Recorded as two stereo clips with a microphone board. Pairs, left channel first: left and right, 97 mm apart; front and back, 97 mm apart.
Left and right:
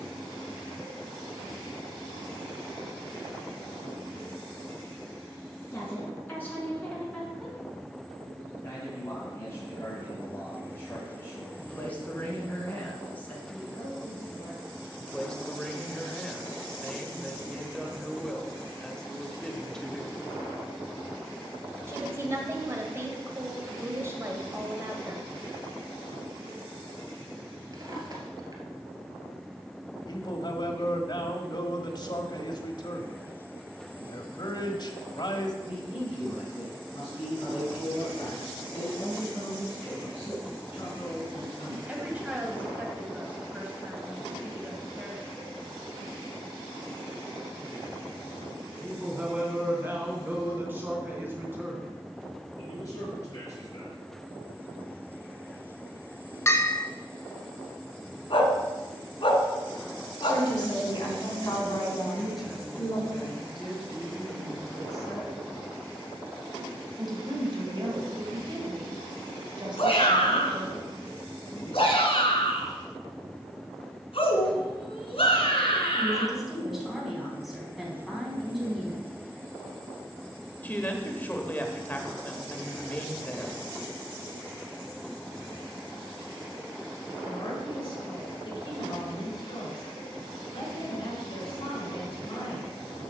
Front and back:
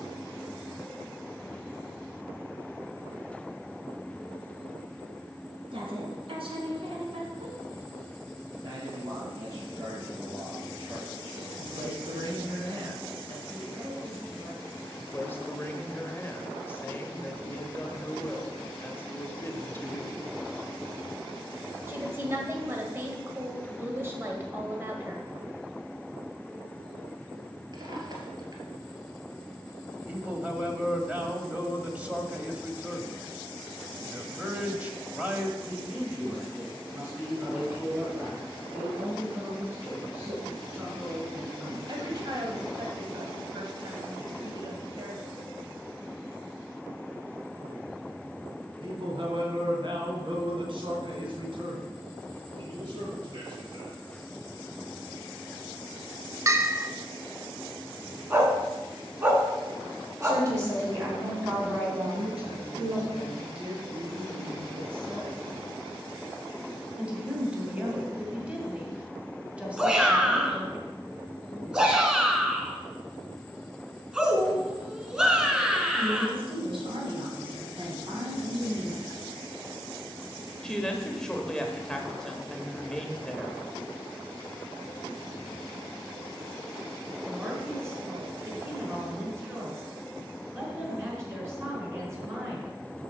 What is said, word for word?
Ja, then actually, have you heard about that? I did not mention Guardians of the Lost or Shark's Show. Place the ring in her hand. That's what you know. Place the ring in her hand, saying that he had done her will, as he was bidden to do. She could see nothing but a faint, cold, bluish light all about her. People, however, now know that Sokka is returning. Their courage, pride, is easier. Must be pure life. Every child is affected by the first time when they treated unfairly. People, however, now know that Sokka is returning. Onto the surface next to that. Sir just said I can call right down. Lovely. And you wouldn't do the oath if you did leave. Just like that. He is a distinguished army officer, and I'm engineer. She had entered shortly after Tackleton and had remained there. The market is full. The king hall needs choice. Let them match their song against mine.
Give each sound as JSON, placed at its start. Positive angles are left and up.
{"t": 5.7, "sound": "a woman speaking", "azimuth_deg": 155, "distance_m": 3.5}
{"t": 8.6, "sound": "a man speaking", "azimuth_deg": 145, "distance_m": 2.0}
{"t": 11.6, "sound": "a man speaking", "azimuth_deg": 160, "distance_m": 3.0}
{"t": 13.5, "sound": "a woman speaking", "azimuth_deg": 115, "distance_m": 4.0}
{"t": 14.9, "sound": "a man speaking", "azimuth_deg": 15, "distance_m": 1.0}
{"t": 21.9, "sound": "a woman speaking", "azimuth_deg": -130, "distance_m": 1.6}
{"t": 27.7, "sound": "a drawer", "azimuth_deg": -135, "distance_m": 1.7}
{"t": 30.1, "sound": "a man speaking", "azimuth_deg": 110, "distance_m": 1.3}
{"t": 35.6, "sound": "a man speaking", "azimuth_deg": 115, "distance_m": 4.0}
{"t": 41.9, "sound": "a woman speaking", "azimuth_deg": -160, "distance_m": 2.0}
{"t": 48.8, "sound": "a man speaking", "azimuth_deg": -160, "distance_m": 3.0}
{"t": 52.5, "sound": "a man speaking", "azimuth_deg": 145, "distance_m": 4.5}
{"t": 56.5, "sound": "a bell", "azimuth_deg": 140, "distance_m": 0.9}
{"t": 58.3, "sound": "a dog barking", "azimuth_deg": 110, "distance_m": 1.5}
{"t": 60.2, "sound": "a woman speaking", "azimuth_deg": 130, "distance_m": 3.0}
{"t": 62.0, "sound": "a woman speaking", "azimuth_deg": 180, "distance_m": 4.0}
{"t": 67.0, "sound": "a woman speaking", "azimuth_deg": -105, "distance_m": 2.5}
{"t": 69.8, "sound": "a shout", "azimuth_deg": 105, "distance_m": 3.0}
{"t": 76.0, "sound": "a woman speaking", "azimuth_deg": 180, "distance_m": 3.0}
{"t": 80.6, "sound": "a woman speaking", "azimuth_deg": 70, "distance_m": 0.9}
{"t": 87.2, "sound": "a woman speaking", "azimuth_deg": 120, "distance_m": 4.0}